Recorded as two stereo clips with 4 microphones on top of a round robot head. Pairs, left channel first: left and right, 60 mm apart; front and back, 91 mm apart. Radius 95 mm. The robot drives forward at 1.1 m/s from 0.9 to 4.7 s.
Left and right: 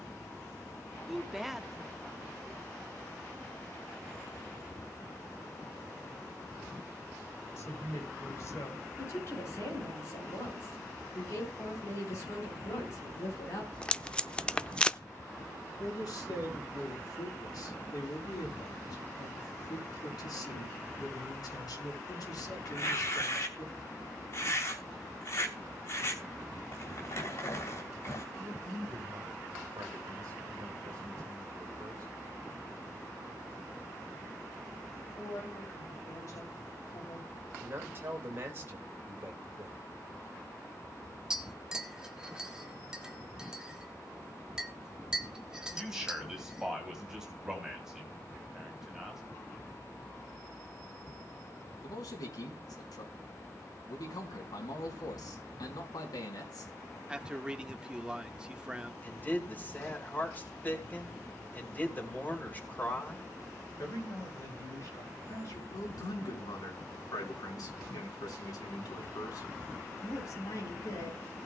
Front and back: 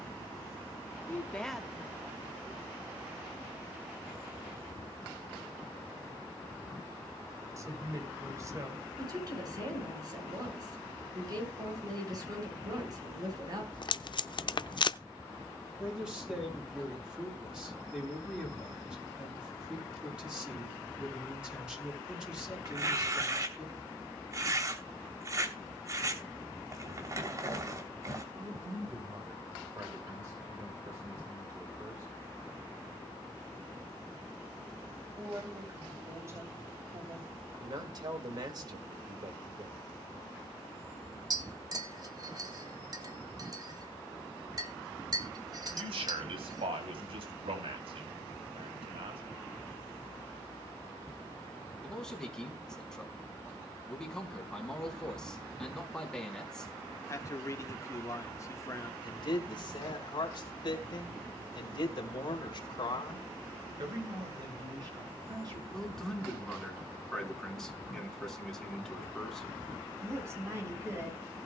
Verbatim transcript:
You bet. Submit yourself. He took to the sandbags at once. We gave both many the strength at once and lifted up. Whether staying good and fruitless, they will be about and fruitful to see with the intention of intercepting the Spanish gun. Not tell the master, he begged the girl. Are you sure this spy wasn't just romancing down The Bolsheviki, said Trump, will be conquered by moral force, and not by bayonets. After reading a few lines, he frowned. And did the sad hearts thicken? And did the mourners cry? Every now and then he wished I hazard. Well done, good mother, cried the prince, again thrusting his hand into her purse. Looks mighty good.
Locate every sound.
1.1 s a woman speaking: 10° right, 1.4 m; by 2.7 s 175° right, 1.8 m
7.6 s a woman speaking: 130° left, 3.5 m
9.0 s a woman speaking: 140° left, 8 m
13.7 s tape being pulled: 20° left, 0.6 m
15.8 s a man speaking: 105° left, 6 m
22.6 s tearing paper: 135° left, 3 m
28.3 s a man speaking: 120° right, 4 m
35.2 s a woman speaking: 125° left, 3 m
37.6 s a man speaking: 140° right, 2.5 m
41.3 s tapping: 160° right, 1.9 m
45.8 s a man speaking: 170° right, 3 m
51.8 s a man speaking: 85° left, 4 m
57.1 s a man speaking: 25° right, 1.5 m
59.0 s a man speaking: 30° left, 3 m
63.8 s a man speaking: 140° left, 8 m
65.7 s a man speaking: 90° left, 4.5 m
70.0 s a woman speaking: 125° left, 5.5 m